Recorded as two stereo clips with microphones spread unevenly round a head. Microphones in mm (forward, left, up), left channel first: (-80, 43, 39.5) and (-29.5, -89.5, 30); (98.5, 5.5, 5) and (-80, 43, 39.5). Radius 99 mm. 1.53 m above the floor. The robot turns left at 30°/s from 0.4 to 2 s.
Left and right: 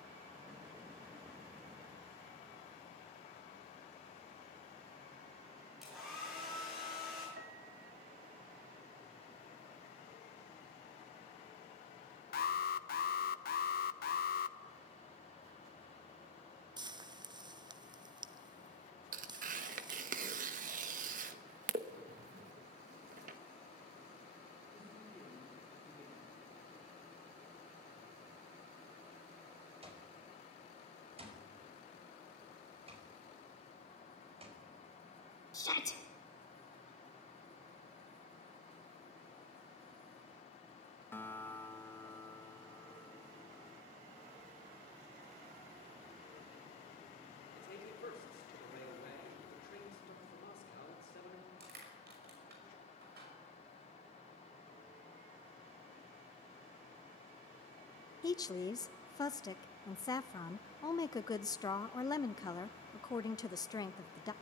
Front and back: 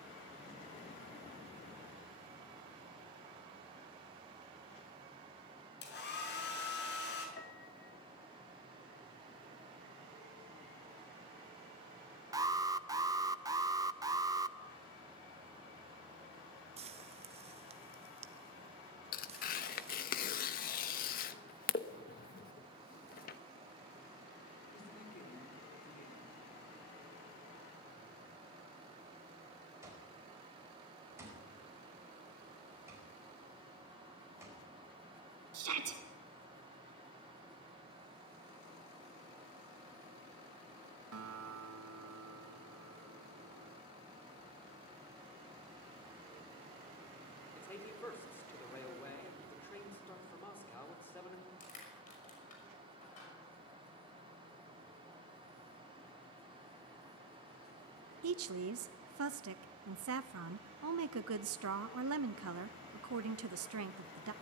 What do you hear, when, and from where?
5.8 s a hair dryer: 20° left, 5.5 m
7.4 s a piano: 55° right, 2.5 m
12.3 s an alarm: 105° left, 0.8 m
16.8 s frying: 130° right, 0.8 m
19.1 s tearing paper: 55° right, 1.0 m
24.7 s a woman speaking: 30° left, 5 m
29.8 s an alarm clock: 120° right, 5 m
35.5 s a shout: straight behind, 3.5 m
41.1 s a guitar: 170° right, 0.7 m
47.5 s a man speaking: 70° left, 4 m
51.6 s crushing: 65° right, 6 m
58.2 s a woman speaking: 175° left, 0.6 m